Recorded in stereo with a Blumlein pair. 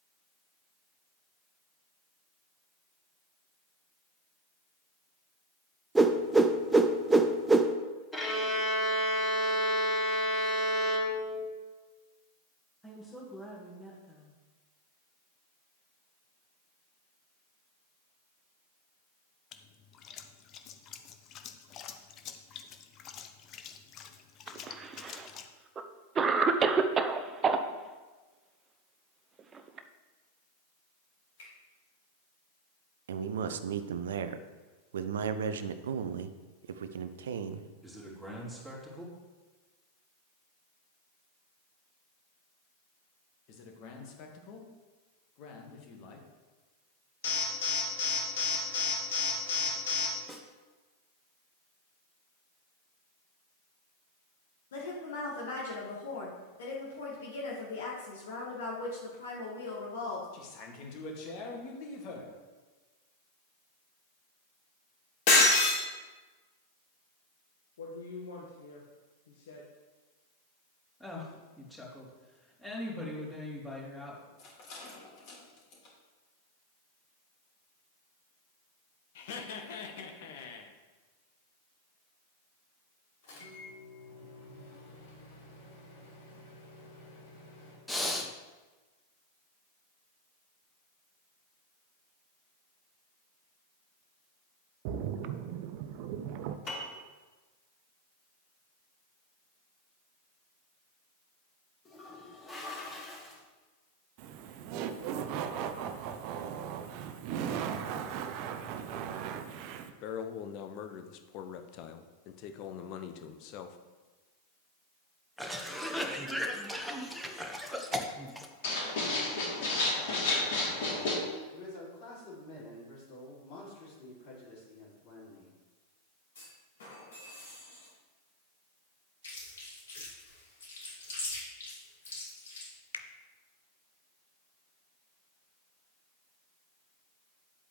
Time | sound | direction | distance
6.0 | a whoosh | 10° right | 0.7 m
8.1 | a violin | 5° left | 2.5 m
12.8 | a woman speaking | 5° left | 1.8 m
19.5 | a splash | 30° left | 0.7 m
24.5 | a cough | 25° right | 0.8 m
31.4 | a finger snap | 60° left | 4.5 m
33.1 | a man speaking | 60° right | 0.6 m
37.8 | a man speaking | 5° left | 3 m
43.5 | a man speaking | 40° left | 1.8 m
47.2 | an alarm | 55° left | 1.8 m
50.3 | a snare drum | 5° right | 1.3 m
54.7 | a woman speaking | 60° left | 2.0 m
60.3 | a man speaking | 40° left | 2 m
65.3 | breaking glass | 45° left | 3 m
67.8 | a woman speaking | 65° left | 1.3 m
71.0 | a woman speaking | 10° left | 3 m
74.4 | a rattle | 40° left | 3 m
79.2 | laughter | 55° left | 1.3 m
83.2 | a microwave | 60° left | 4.5 m
87.9 | breathing | 5° left | 1.0 m
94.8 | a splash | 45° right | 0.6 m
96.7 | a piano | 30° left | 3 m
101.8 | a toilet flushing | 15° left | 2 m
104.2 | laughter | 45° right | 0.6 m
110.0 | a man speaking | 40° left | 0.8 m
115.4 | a cough | straight ahead | 1.3 m
118.6 | writing | 55° left | 3.5 m
121.5 | a man speaking | 50° left | 3.5 m
126.3 | a clunk | 65° left | 4 m
129.2 | chewing | 70° left | 4 m
132.9 | a finger snap | 70° left | 0.6 m